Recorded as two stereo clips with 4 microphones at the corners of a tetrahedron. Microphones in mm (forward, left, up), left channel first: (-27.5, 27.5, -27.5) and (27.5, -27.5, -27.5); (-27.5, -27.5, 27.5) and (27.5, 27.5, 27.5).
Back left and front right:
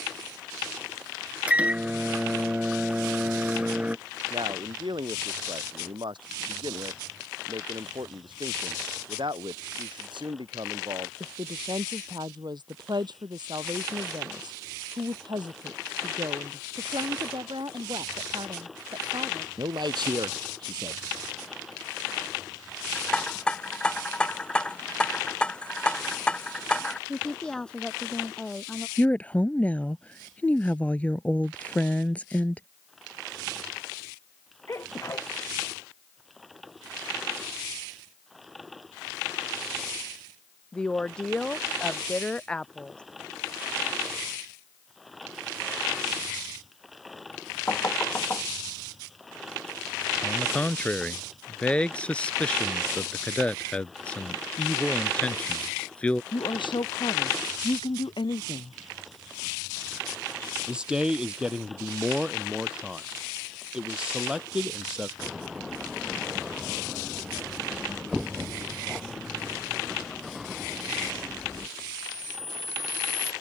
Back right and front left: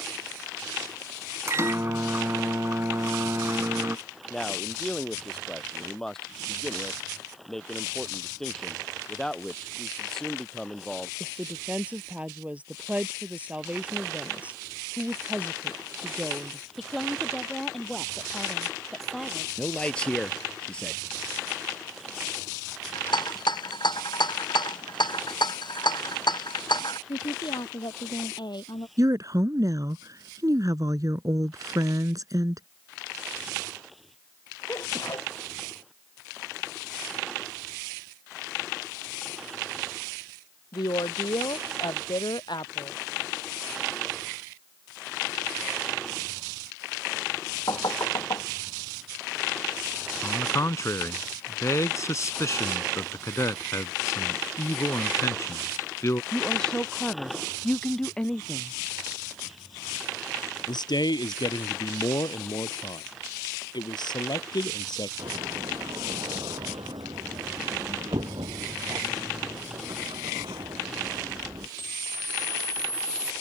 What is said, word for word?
Now, in dealing with this question, we must begin with make an important distinction, without which we should soon become involved. If the defense of Padua was the pledge for the salvation of Venice, who would hesitate to go and... The flames of Deborah and wept at parting, but father... No lights here, he said. Repeat the alphabet beginning A on the... You're at home now, and you have all your old friends, and... The ordeal of bitter apple. On the contrary, vague suspicions that the cadet had some evil intentions feel... You are so clever. You can do anything. This day is getting to be more and more time. It was selected and set forth.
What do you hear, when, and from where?
1.5 s a microwave: 20° left
4.3 s a man speaking: 50° right
11.2 s a woman speaking: 25° right
16.8 s a woman speaking: 50° right
19.6 s a man speaking: 60° right
22.9 s a rattle: 150° right
27.1 s a woman speaking: 145° right
29.0 s a woman speaking: 65° left
34.7 s a sneeze: 175° right
40.7 s a woman speaking: 145° right
47.7 s knocking: 165° right
50.2 s a man speaking: 155° right
56.3 s a woman speaking: 145° left
60.7 s a man speaking: 125° right
65.2 s a door slam: 40° left
71.8 s a camera shutter: 170° left